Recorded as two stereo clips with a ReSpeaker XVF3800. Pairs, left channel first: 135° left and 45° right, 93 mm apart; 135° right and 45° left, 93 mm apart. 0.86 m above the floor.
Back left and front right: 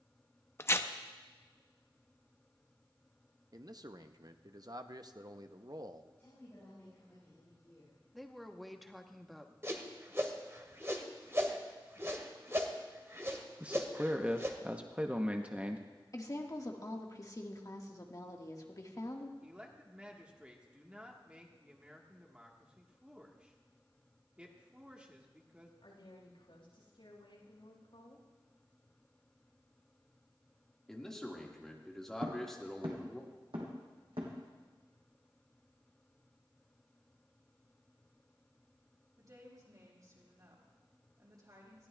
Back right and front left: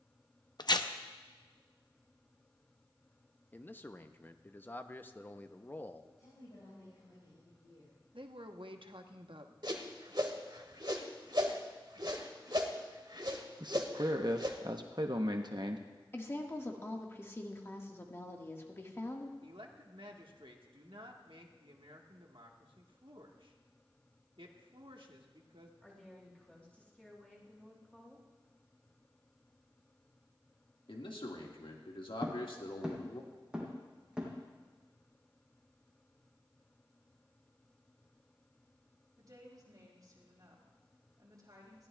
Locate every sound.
0.6 s tearing paper: 165° right, 0.6 m
3.5 s a man speaking: 70° right, 0.7 m
6.2 s a woman speaking: 160° right, 5.5 m
8.1 s a woman speaking: 45° left, 1.0 m
9.6 s a whoosh: 15° left, 1.2 m
13.6 s a man speaking: 25° left, 0.8 m
16.1 s a woman speaking: 170° left, 1.4 m
19.4 s a man speaking: 30° left, 1.5 m
25.8 s a woman speaking: 145° left, 7 m
30.9 s a man speaking: 140° right, 1.8 m
32.2 s footsteps: 35° right, 2 m
39.2 s a woman speaking: straight ahead, 4.5 m